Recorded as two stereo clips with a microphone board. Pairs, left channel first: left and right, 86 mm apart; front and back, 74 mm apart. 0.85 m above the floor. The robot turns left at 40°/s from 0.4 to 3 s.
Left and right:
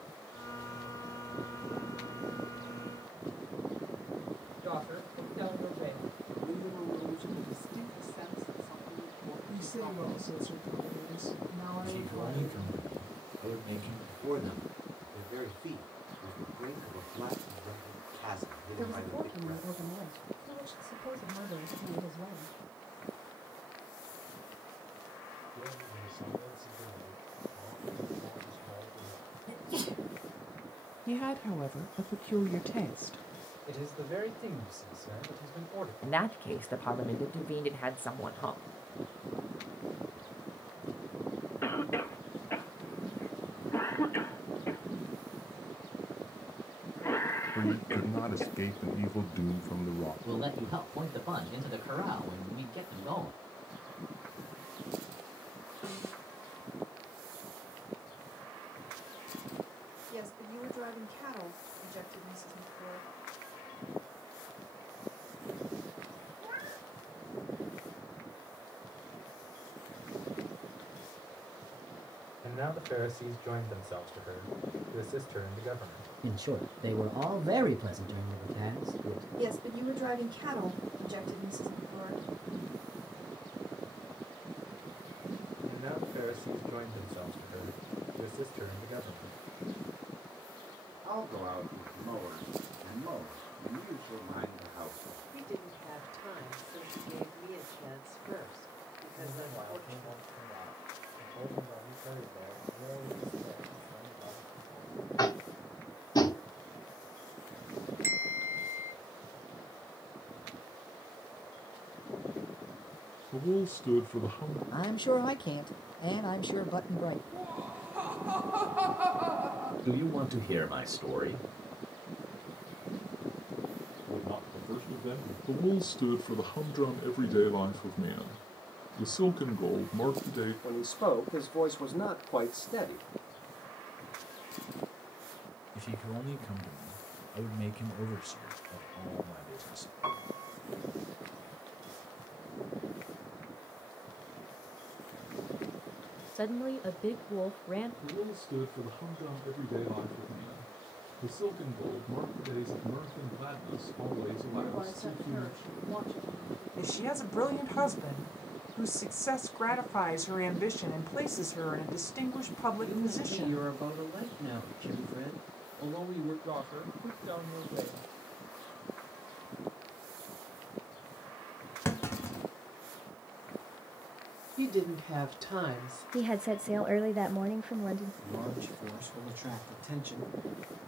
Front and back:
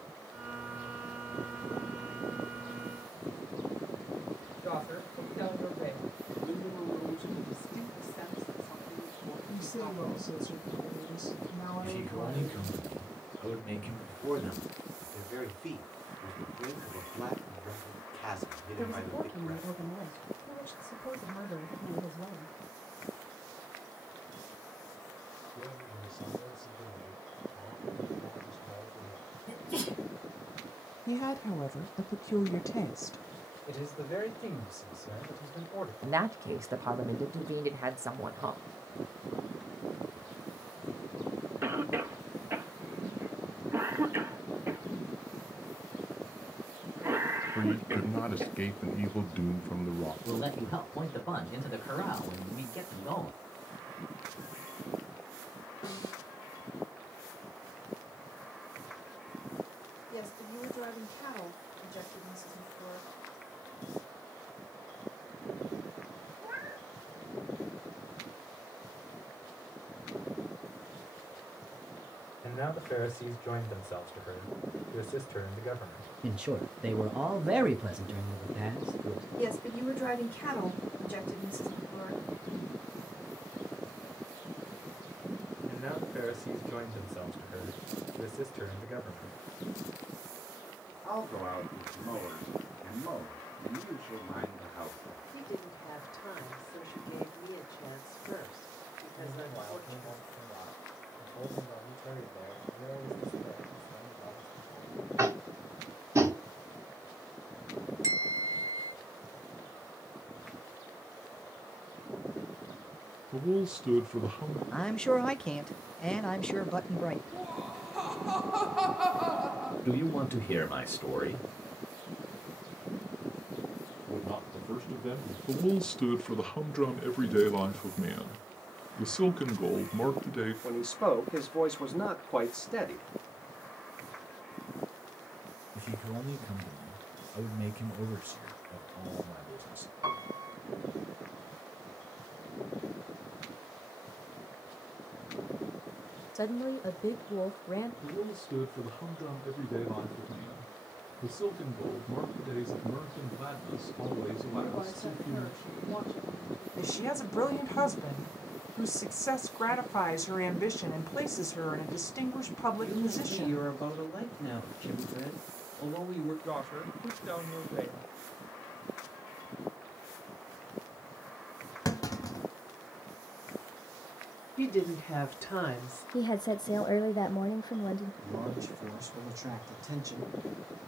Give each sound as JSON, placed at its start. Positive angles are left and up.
{"t": 4.6, "sound": "a woman speaking", "azimuth_deg": -55, "distance_m": 3.5}
{"t": 6.4, "sound": "a woman speaking", "azimuth_deg": -70, "distance_m": 3.5}
{"t": 9.5, "sound": "a woman speaking", "azimuth_deg": -35, "distance_m": 3.0}
{"t": 11.8, "sound": "a man speaking", "azimuth_deg": -70, "distance_m": 2.0}
{"t": 14.1, "sound": "a man speaking", "azimuth_deg": -85, "distance_m": 2.0}
{"t": 18.8, "sound": "a woman speaking", "azimuth_deg": -60, "distance_m": 2.5}
{"t": 25.5, "sound": "a man speaking", "azimuth_deg": -85, "distance_m": 3.0}
{"t": 29.5, "sound": "a sneeze", "azimuth_deg": -70, "distance_m": 3.0}
{"t": 31.1, "sound": "a woman speaking", "azimuth_deg": 25, "distance_m": 0.5}
{"t": 33.7, "sound": "a man speaking", "azimuth_deg": -50, "distance_m": 3.5}
{"t": 36.0, "sound": "a woman speaking", "azimuth_deg": 155, "distance_m": 0.7}
{"t": 41.6, "sound": "a cough", "azimuth_deg": 140, "distance_m": 0.8}
{"t": 47.5, "sound": "a man speaking", "azimuth_deg": 60, "distance_m": 0.7}
{"t": 50.2, "sound": "a man speaking", "azimuth_deg": -55, "distance_m": 2.5}
{"t": 55.8, "sound": "a snare drum", "azimuth_deg": -35, "distance_m": 1.9}
{"t": 60.1, "sound": "a woman speaking", "azimuth_deg": -40, "distance_m": 2.5}
{"t": 66.4, "sound": "a cat meowing", "azimuth_deg": -115, "distance_m": 1.3}
{"t": 72.4, "sound": "a man speaking", "azimuth_deg": -50, "distance_m": 3.5}
{"t": 76.2, "sound": "a man speaking", "azimuth_deg": -105, "distance_m": 0.9}
{"t": 79.4, "sound": "a woman speaking", "azimuth_deg": -65, "distance_m": 2.5}
{"t": 85.7, "sound": "a man speaking", "azimuth_deg": -90, "distance_m": 2.0}
{"t": 91.0, "sound": "a man speaking", "azimuth_deg": -85, "distance_m": 1.9}
{"t": 95.3, "sound": "a woman speaking", "azimuth_deg": -35, "distance_m": 2.5}
{"t": 99.2, "sound": "a man speaking", "azimuth_deg": -45, "distance_m": 3.0}
{"t": 105.2, "sound": "tapping", "azimuth_deg": 130, "distance_m": 1.0}
{"t": 108.0, "sound": "a bell", "azimuth_deg": -145, "distance_m": 1.5}
{"t": 113.3, "sound": "a man speaking", "azimuth_deg": 115, "distance_m": 0.8}
{"t": 114.7, "sound": "a man speaking", "azimuth_deg": 80, "distance_m": 0.6}
{"t": 117.3, "sound": "laughter", "azimuth_deg": -105, "distance_m": 0.7}
{"t": 119.8, "sound": "a man speaking", "azimuth_deg": -55, "distance_m": 1.2}
{"t": 124.1, "sound": "a man speaking", "azimuth_deg": -90, "distance_m": 1.9}
{"t": 125.5, "sound": "a man speaking", "azimuth_deg": 80, "distance_m": 0.9}
{"t": 130.6, "sound": "a man speaking", "azimuth_deg": 75, "distance_m": 1.1}
{"t": 135.8, "sound": "a man speaking", "azimuth_deg": 180, "distance_m": 0.9}
{"t": 140.0, "sound": "a piano", "azimuth_deg": -145, "distance_m": 1.4}
{"t": 146.3, "sound": "a woman speaking", "azimuth_deg": 20, "distance_m": 0.6}
{"t": 148.0, "sound": "a man speaking", "azimuth_deg": -80, "distance_m": 1.4}
{"t": 154.5, "sound": "a woman speaking", "azimuth_deg": -25, "distance_m": 1.6}
{"t": 156.8, "sound": "a woman speaking", "azimuth_deg": 40, "distance_m": 1.2}
{"t": 162.8, "sound": "a woman speaking", "azimuth_deg": -60, "distance_m": 3.0}
{"t": 166.4, "sound": "a woman speaking", "azimuth_deg": -90, "distance_m": 1.0}
{"t": 171.8, "sound": "a clunk", "azimuth_deg": 30, "distance_m": 0.5}
{"t": 174.6, "sound": "a woman speaking", "azimuth_deg": -60, "distance_m": 1.6}
{"t": 176.1, "sound": "a woman speaking", "azimuth_deg": -10, "distance_m": 0.6}
{"t": 178.2, "sound": "a man speaking", "azimuth_deg": -150, "distance_m": 1.4}